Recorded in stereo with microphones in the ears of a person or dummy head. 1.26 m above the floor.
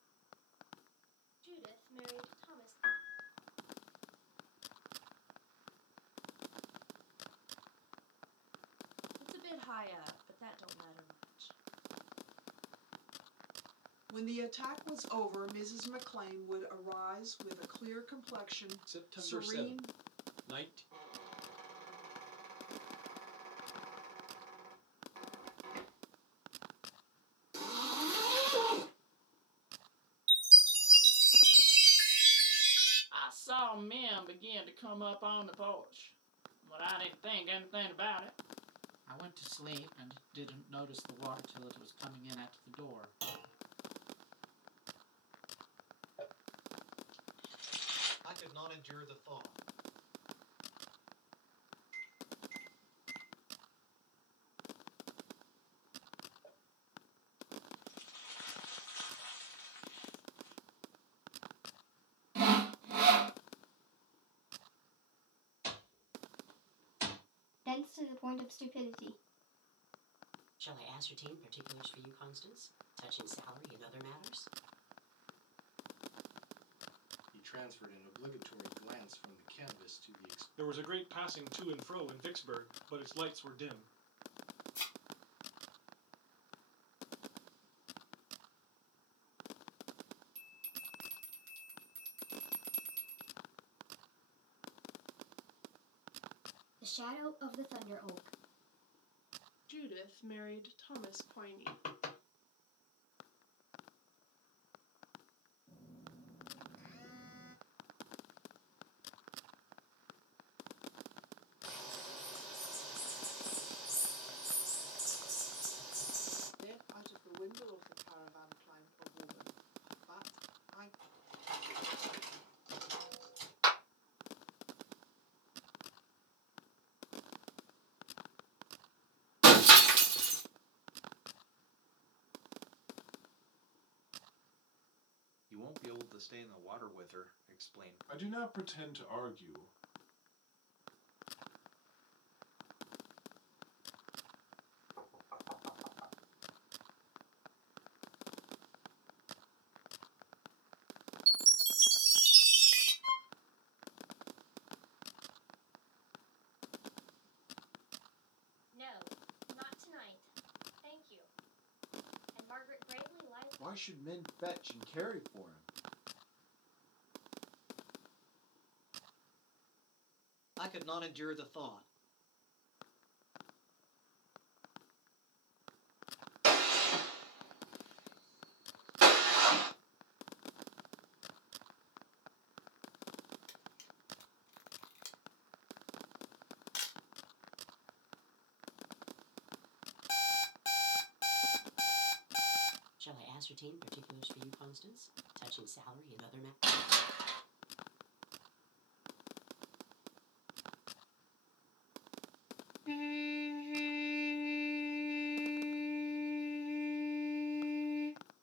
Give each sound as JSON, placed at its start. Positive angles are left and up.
{"t": 1.4, "sound": "a woman speaking", "side_deg": -55, "distance_m": 1.8}
{"t": 2.8, "sound": "a piano", "side_deg": 45, "distance_m": 1.1}
{"t": 9.2, "sound": "a woman speaking", "side_deg": -75, "distance_m": 0.8}
{"t": 14.1, "sound": "a woman speaking", "side_deg": -70, "distance_m": 1.7}
{"t": 18.9, "sound": "a man speaking", "side_deg": -55, "distance_m": 1.0}
{"t": 20.9, "sound": "a squeak", "side_deg": -35, "distance_m": 1.1}
{"t": 27.5, "sound": "a zipper", "side_deg": -20, "distance_m": 1.1}
{"t": 30.3, "sound": "a chime", "side_deg": -60, "distance_m": 1.5}
{"t": 33.1, "sound": "a woman speaking", "side_deg": -25, "distance_m": 1.0}
{"t": 39.1, "sound": "a man speaking", "side_deg": -60, "distance_m": 2.0}
{"t": 43.2, "sound": "a clunk", "side_deg": -35, "distance_m": 0.6}
{"t": 46.2, "sound": "crumpling", "side_deg": 5, "distance_m": 1.6}
{"t": 48.2, "sound": "a man speaking", "side_deg": -65, "distance_m": 1.8}
{"t": 51.9, "sound": "a microwave", "side_deg": -85, "distance_m": 1.2}
{"t": 56.4, "sound": "crumpling", "side_deg": 15, "distance_m": 0.8}
{"t": 62.4, "sound": "sawing", "side_deg": -50, "distance_m": 0.6}
{"t": 65.6, "sound": "an alarm clock", "side_deg": -15, "distance_m": 1.3}
{"t": 67.7, "sound": "a woman speaking", "side_deg": -5, "distance_m": 0.7}
{"t": 70.6, "sound": "a woman speaking", "side_deg": -60, "distance_m": 1.8}
{"t": 77.3, "sound": "a man speaking", "side_deg": -55, "distance_m": 1.8}
{"t": 80.6, "sound": "a man speaking", "side_deg": -80, "distance_m": 0.9}
{"t": 84.8, "sound": "a thud", "side_deg": 15, "distance_m": 0.9}
{"t": 90.3, "sound": "a bell", "side_deg": -75, "distance_m": 1.0}
{"t": 96.8, "sound": "a woman speaking", "side_deg": -35, "distance_m": 1.5}
{"t": 99.7, "sound": "a woman speaking", "side_deg": 45, "distance_m": 0.8}
{"t": 101.7, "sound": "knocking", "side_deg": 40, "distance_m": 0.5}
{"t": 105.7, "sound": "a phone buzzing", "side_deg": 10, "distance_m": 0.8}
{"t": 111.6, "sound": "a bird", "side_deg": 0, "distance_m": 1.5}
{"t": 116.6, "sound": "a woman speaking", "side_deg": -65, "distance_m": 1.5}
{"t": 121.0, "sound": "a drawer", "side_deg": -60, "distance_m": 1.9}
{"t": 123.6, "sound": "a clap", "side_deg": -20, "distance_m": 1.0}
{"t": 129.4, "sound": "breaking glass", "side_deg": -65, "distance_m": 1.0}
{"t": 135.5, "sound": "a man speaking", "side_deg": -50, "distance_m": 0.6}
{"t": 138.1, "sound": "a man speaking", "side_deg": 25, "distance_m": 1.1}
{"t": 145.0, "sound": "knocking", "side_deg": 10, "distance_m": 1.4}
{"t": 151.3, "sound": "a chime", "side_deg": -70, "distance_m": 0.6}
{"t": 153.0, "sound": "a violin", "side_deg": -55, "distance_m": 1.6}
{"t": 158.7, "sound": "a woman speaking", "side_deg": -70, "distance_m": 1.3}
{"t": 163.6, "sound": "a man speaking", "side_deg": 0, "distance_m": 0.7}
{"t": 170.6, "sound": "a man speaking", "side_deg": 0, "distance_m": 0.5}
{"t": 176.4, "sound": "a gunshot", "side_deg": -75, "distance_m": 1.4}
{"t": 183.5, "sound": "a camera shutter", "side_deg": 50, "distance_m": 0.5}
{"t": 190.1, "sound": "an alarm clock", "side_deg": 25, "distance_m": 0.9}
{"t": 193.0, "sound": "a woman speaking", "side_deg": -30, "distance_m": 0.7}
{"t": 196.6, "sound": "crushing", "side_deg": -70, "distance_m": 0.7}
{"t": 202.8, "sound": "a trumpet", "side_deg": 10, "distance_m": 1.6}